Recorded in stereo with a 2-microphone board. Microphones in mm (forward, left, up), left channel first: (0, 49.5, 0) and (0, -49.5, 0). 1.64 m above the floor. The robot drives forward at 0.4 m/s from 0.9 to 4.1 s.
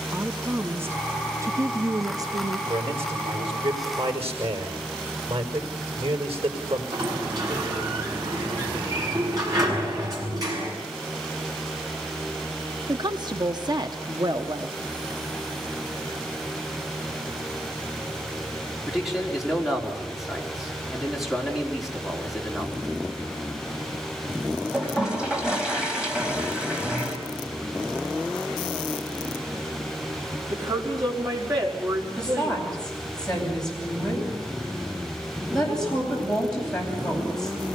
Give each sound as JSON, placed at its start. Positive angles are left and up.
{"t": 0.1, "sound": "a woman speaking", "side_deg": -25, "distance_m": 1.4}
{"t": 2.7, "sound": "a man speaking", "side_deg": -75, "distance_m": 5.0}
{"t": 6.9, "sound": "a sliding door", "side_deg": -40, "distance_m": 7.5}
{"t": 12.9, "sound": "a woman speaking", "side_deg": -45, "distance_m": 1.0}
{"t": 18.9, "sound": "a man speaking", "side_deg": 0, "distance_m": 4.5}
{"t": 24.7, "sound": "a toilet flushing", "side_deg": -10, "distance_m": 4.5}
{"t": 30.5, "sound": "a woman speaking", "side_deg": -40, "distance_m": 5.0}
{"t": 32.2, "sound": "a woman speaking", "side_deg": 10, "distance_m": 10.0}